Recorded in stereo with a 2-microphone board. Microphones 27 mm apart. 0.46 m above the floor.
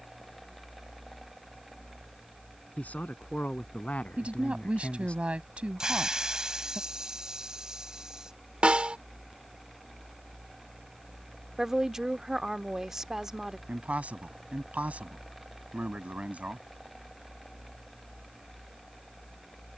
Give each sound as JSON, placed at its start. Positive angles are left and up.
{"t": 2.8, "sound": "a man speaking", "side_deg": 75}
{"t": 4.2, "sound": "a woman speaking", "side_deg": -50}
{"t": 5.8, "sound": "a hiss", "side_deg": -25}
{"t": 8.6, "sound": "a snare drum", "side_deg": -45}
{"t": 11.6, "sound": "a woman speaking", "side_deg": -20}
{"t": 13.7, "sound": "a man speaking", "side_deg": -60}